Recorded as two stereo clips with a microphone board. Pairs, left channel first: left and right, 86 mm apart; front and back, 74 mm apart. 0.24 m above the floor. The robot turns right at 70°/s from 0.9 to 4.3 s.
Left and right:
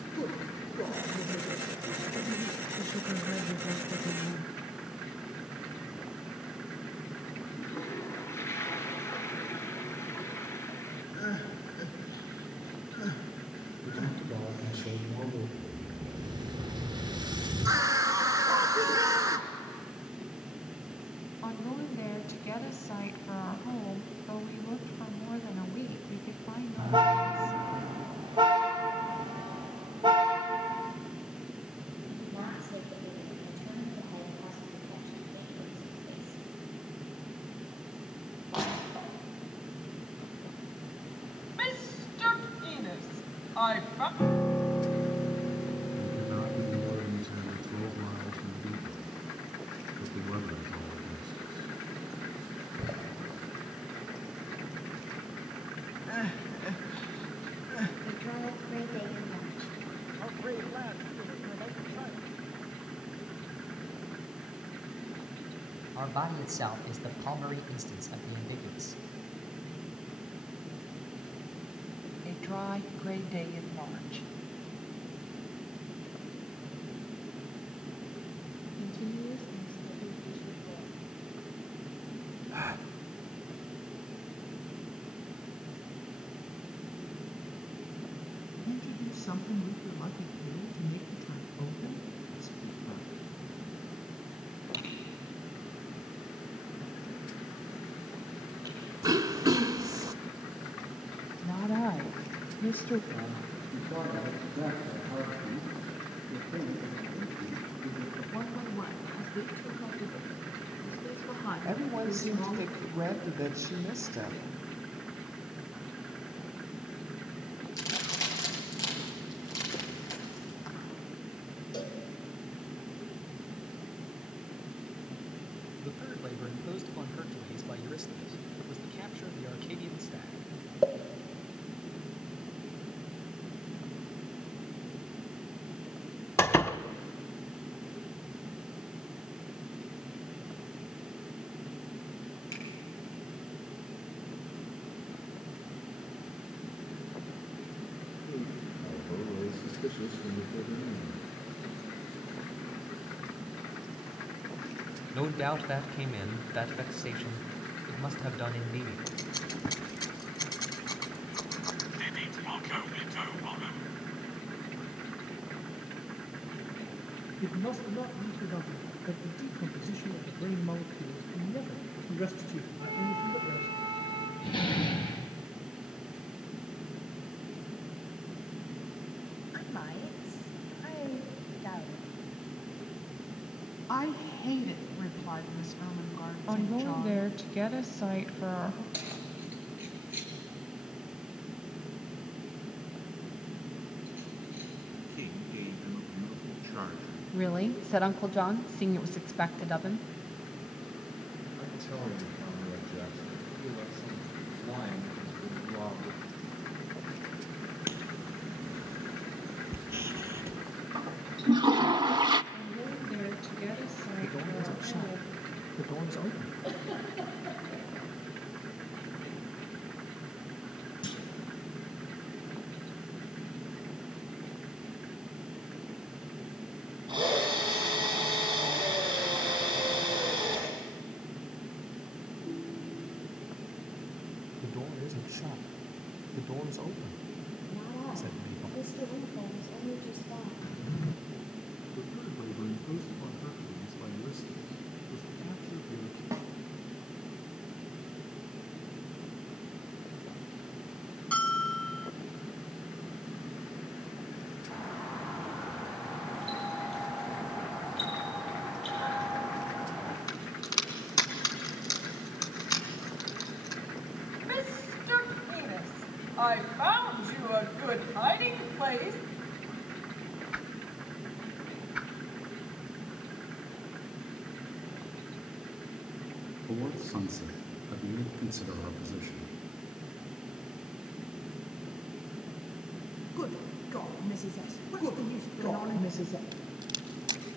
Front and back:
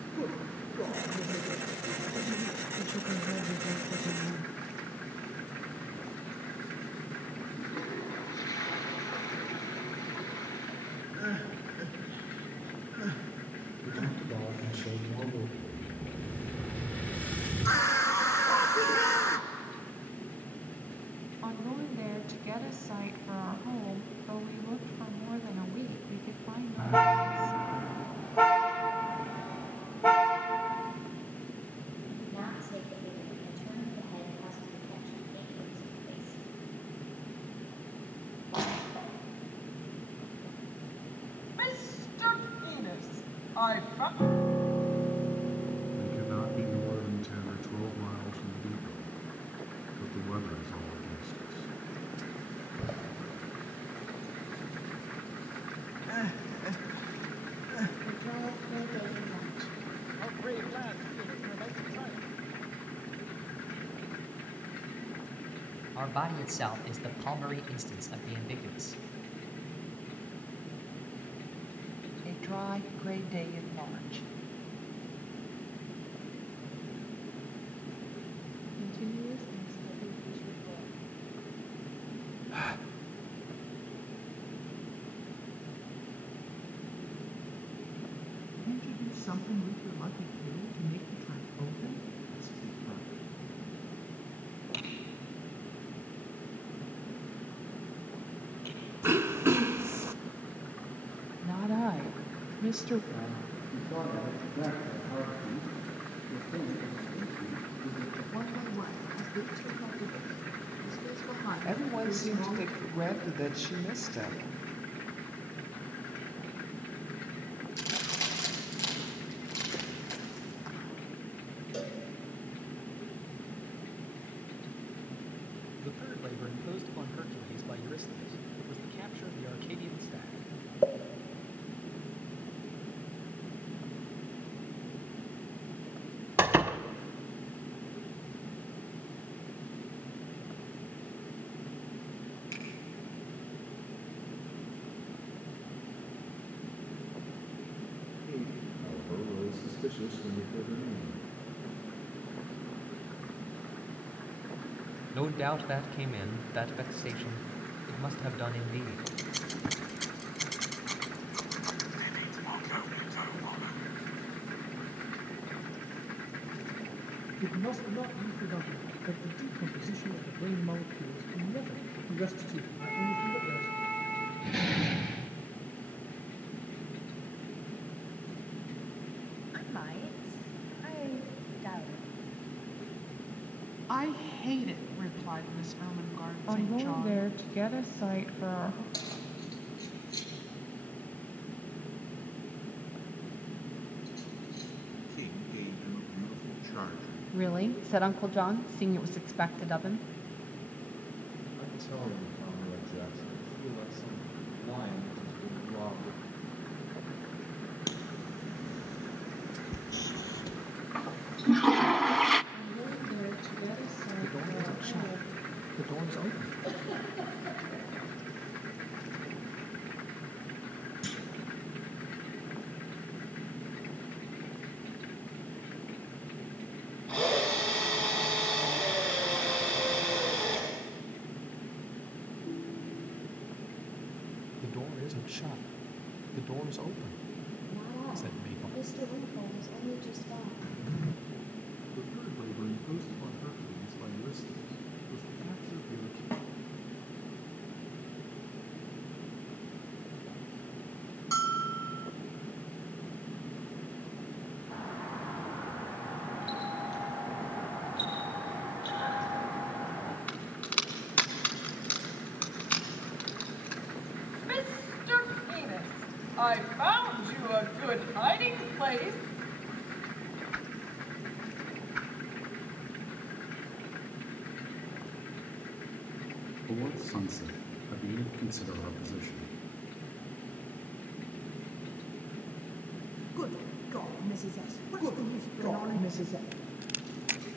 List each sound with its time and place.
0.1 s a woman speaking: 60° left, 4 m; by 2.6 s straight behind, 4 m
2.7 s a woman speaking: 60° right, 2.5 m; by 4.5 s 50° left, 2.5 m
7.6 s a toilet flushing: 35° left, 1.9 m
11.1 s crying: 120° left, 3 m
13.8 s a man speaking: 50° right, 9 m
15.6 s an explosion: 70° right, 2.5 m
17.6 s a scream: 45° right, 2.5 m
21.4 s a woman speaking: 135° left, 2.0 m
26.8 s a car horn: 65° right, 6 m
32.1 s a woman speaking: 40° right, 6.5 m
38.5 s crushing: 5° right, 9 m
41.6 s a shout: 10° left, 1.7 m
44.2 s a piano: 30° left, 1.9 m
46.0 s a man speaking: 80° right, 3.5 m
52.8 s a door slam: 60° right, 6 m
56.1 s crying: 20° left, 1.5 m
58.1 s a woman speaking: 15° left, 4.5 m
60.2 s a man speaking: 65° right, 1.0 m
66.0 s a man speaking: 95° right, 1.7 m
72.2 s a woman speaking: 40° left, 1.4 m
78.8 s a woman speaking: 70° left, 5 m
82.5 s a gasp: 75° right, 0.8 m
88.7 s a woman speaking: 50° left, 1.9 m
94.7 s typing on a keyboard: 45° right, 5.5 m
99.0 s throat clearing: 125° right, 0.7 m
101.4 s a woman speaking: 115° left, 1.0 m
103.1 s a man speaking: 35° right, 7 m
108.3 s a woman speaking: 25° left, 2.5 m
111.7 s a woman speaking: 95° right, 1.2 m
117.8 s a crack: 45° left, 5.5 m
121.7 s a cowbell: 75° left, 3 m
125.8 s a man speaking: 155° right, 1.2 m
130.8 s a pop: 5° left, 1.0 m
136.4 s a door slam: 135° left, 1.1 m
142.5 s a finger snap: 45° left, 6.5 m
148.3 s a man speaking: 65° left, 4 m
155.1 s a man speaking: 150° right, 1.2 m
159.1 s scissors: 85° left, 1.3 m
162.0 s whispering: 5° right, 1.5 m
167.4 s a man speaking: 40° left, 3.5 m
172.8 s a flute: 70° right, 3.5 m
174.4 s a door slam: 85° left, 3 m
179.5 s a woman speaking: 65° left, 1.8 m
183.9 s a woman speaking: 85° left, 2 m
186.5 s a woman speaking: 5° right, 1.0 m
188.9 s keys jangling: 20° right, 3.5 m
194.9 s a man speaking: 35° right, 1.9 m
197.3 s a woman speaking: 30° left, 1.0 m
201.6 s a man speaking: 10° right, 4 m
207.9 s writing: 30° right, 1.0 m
210.9 s a toilet flushing: 85° right, 0.6 m
212.5 s a woman speaking: 5° left, 4 m
214.2 s a man speaking: 65° left, 2 m
216.6 s a giggle: straight ahead, 8 m
221.0 s a clunk: 85° left, 1.5 m
227.1 s a drill: 65° right, 7.5 m
232.4 s a ringtone: 10° right, 2 m
234.6 s a man speaking: 105° right, 1.2 m
237.7 s a woman speaking: 30° left, 6.5 m
240.6 s a drawer: 45° left, 1.0 m
241.9 s a man speaking: 45° left, 2 m
246.3 s a snare drum: 50° right, 1.0 m
251.3 s a bell: 20° left, 1.9 m
254.7 s a doorbell: 5° left, 8.5 m
260.3 s a crack: 65° left, 2 m
264.5 s a shout: 130° right, 1.2 m
270.5 s a whoosh: 145° right, 1.3 m
276.7 s a man speaking: 40° right, 3 m
283.4 s a woman speaking: 45° left, 3 m
285.0 s a woman speaking: 40° left, 5 m
286.5 s a crack: 110° right, 1.1 m